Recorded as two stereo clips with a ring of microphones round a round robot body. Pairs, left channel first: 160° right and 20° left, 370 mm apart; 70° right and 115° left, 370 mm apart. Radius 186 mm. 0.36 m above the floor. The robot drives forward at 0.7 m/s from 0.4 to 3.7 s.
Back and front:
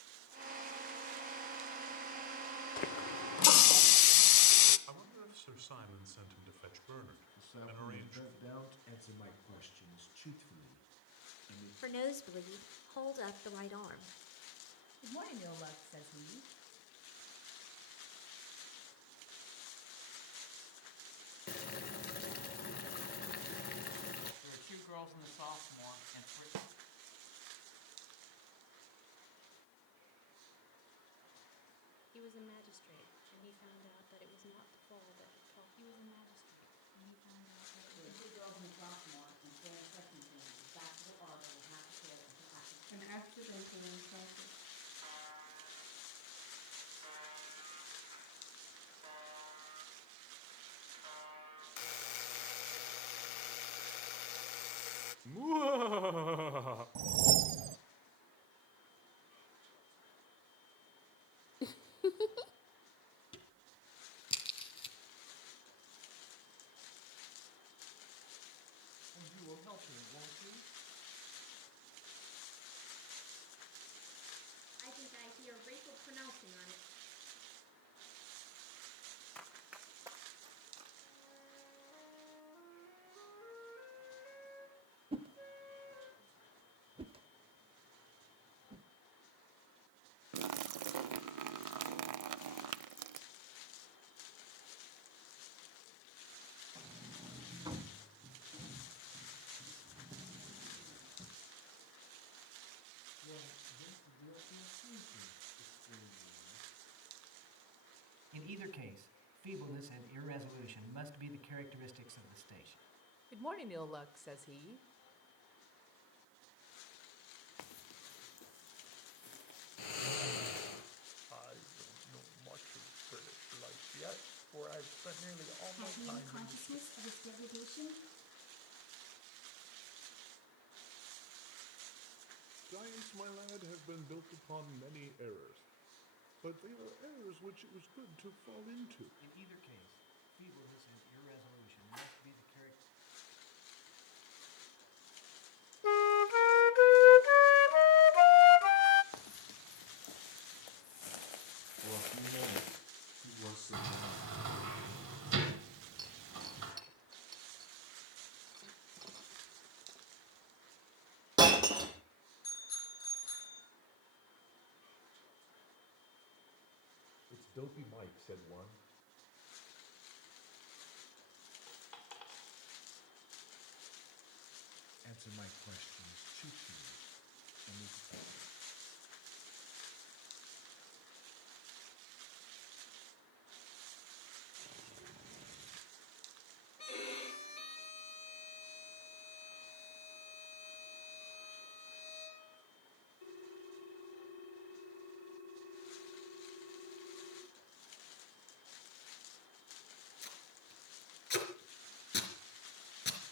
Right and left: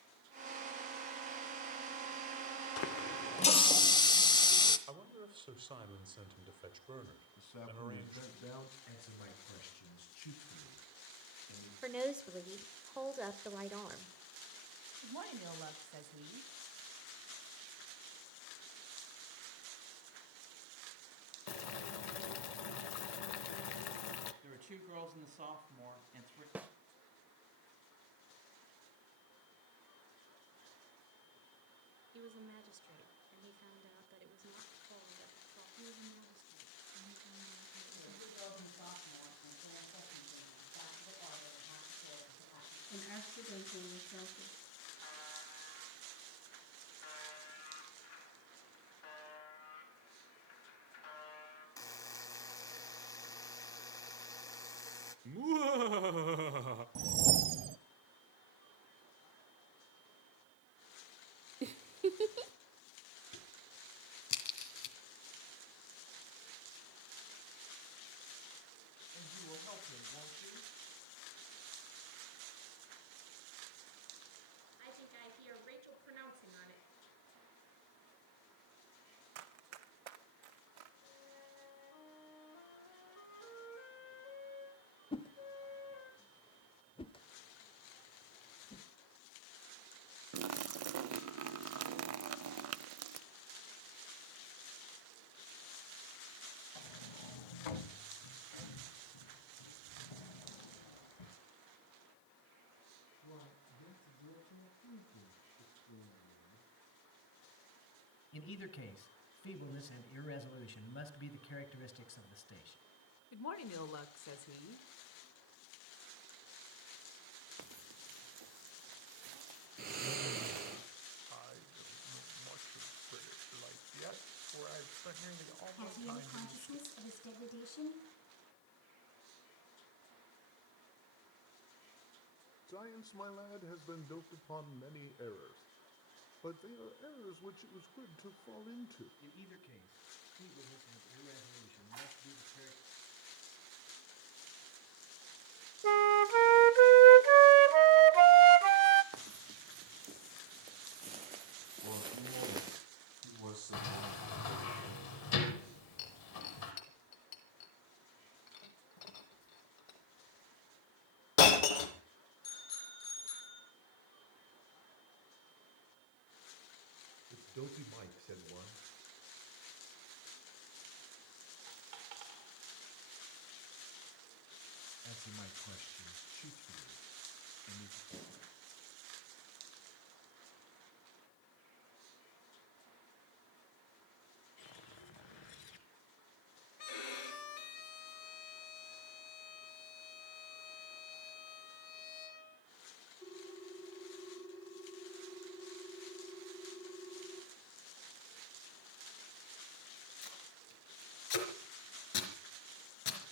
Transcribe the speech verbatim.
How long has Sir Simon sent him to fetch Vernon? The Southwind bent down, answered my questions truthfully. Her nosebleed pulled up the right arm. Good morning, Your Luck, says he. There are two girls in the sophomore and three. He was a magistrate, and he found out that it was not Paul that had called. He was a magistrate, and he found out that it was not. Two girls in the sophomore and Sarah Hutchinson back to the arbor and half the floor until after. And after they were in practice. In either case, feebleness and irresolution must be the characteristics of the station. Good morning, Ill Luck, says he. I don't know much of British life yet, for I've spent nearly all my time... Has he any consciousness of his degradation? Science, my lad, has been built upon many errors. But they are errors which it was good to fall into. In either case, feebleness and irresolution must be the character. For a few moments, it was sublime. Dopey Mike, said one. Answer my questions truthfully and equally.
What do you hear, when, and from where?
2.8 s a running tap: 100° right, 0.8 m; by 4.8 s 145° right, 1.1 m
4.9 s a man speaking: 40° left, 2.0 m
7.4 s a man speaking: 110° right, 3.5 m
8.9 s a man speaking: 85° right, 5.5 m
11.8 s a woman speaking: 160° right, 1.4 m
15.0 s a woman speaking: 140° left, 1.7 m
21.5 s boiling: 90° right, 1.4 m
24.4 s a woman speaking: straight behind, 3 m
26.6 s a snare drum: 30° left, 0.6 m
32.1 s a woman speaking: 150° left, 1.8 m
35.8 s a woman speaking: 170° left, 4.5 m
38.0 s a woman speaking: 80° right, 9.5 m
42.9 s a woman speaking: 125° right, 6 m
45.0 s a buzzer: 55° right, 5 m
51.8 s a buzzer: 150° right, 0.7 m
55.2 s laughter: 105° left, 0.9 m
57.0 s a whoosh: 60° left, 0.6 m
61.6 s a giggle: 145° left, 0.6 m
63.3 s a crack: 80° right, 2.5 m
69.1 s a woman speaking: 75° right, 3.5 m
74.8 s a woman speaking: 115° left, 7.5 m
79.3 s running footsteps: 115° left, 1.6 m; by 80.9 s 95° left, 2.5 m
81.0 s a flute: 70° right, 6 m
85.1 s a whoosh: 20° right, 0.8 m
90.3 s a splash: 60° left, 0.6 m
96.8 s a sliding door: 55° right, 0.9 m
103.2 s a man speaking: 100° right, 5 m
108.3 s a man speaking: 15° right, 2.5 m
113.3 s a woman speaking: 70° right, 1.1 m
117.6 s footsteps: 170° left, 0.5 m; by 120.8 s 140° left, 4 m
119.8 s snoring: straight behind, 4 m
121.3 s a man speaking: 120° left, 1.4 m
125.8 s a woman speaking: 105° right, 4 m
132.7 s a man speaking: 5° right, 0.8 m
139.2 s a man speaking: 125° right, 3 m
141.8 s a crack: 110° left, 3.5 m
145.8 s a flute: 150° left, 0.5 m
149.1 s footsteps: 160° left, 1.1 m; by 152.8 s 165° right, 3 m
151.8 s a man speaking: 150° left, 9.5 m
153.7 s a sliding door: 35° right, 4 m
156.0 s breaking glass: 55° right, 2 m
162.4 s a bicycle bell: 105° right, 10 m
167.3 s a man speaking: 130° left, 2 m
171.7 s a dropped coin: 115° left, 5 m
175.0 s a man speaking: 100° right, 1.9 m
178.1 s an explosion: 150° right, 4 m
184.6 s a whoosh: 50° right, 2 m
186.8 s a violin: 85° right, 2.5 m
193.2 s a ringtone: 150° right, 4.5 m
200.2 s tape being pulled: 95° right, 4 m